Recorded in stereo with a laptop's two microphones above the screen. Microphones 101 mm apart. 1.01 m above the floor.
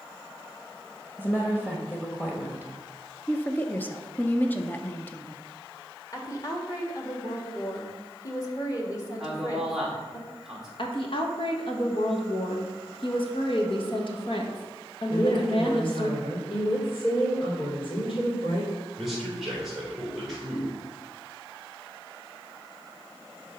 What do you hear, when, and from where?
1.2 s a woman speaking: 20° left (ahead or behind), 1.4 m
3.3 s a woman speaking: 15° left (ahead or behind), 0.6 m
6.1 s a woman speaking: 35° left (ahead or behind), 2.5 m
9.2 s a man speaking: 5° right (ahead or behind), 2 m
10.8 s a woman speaking: 55° left (ahead or behind), 1.4 m
15.1 s a woman speaking: 60° left (ahead or behind), 2.5 m
19.0 s a man speaking: centre (ahead or behind), 3 m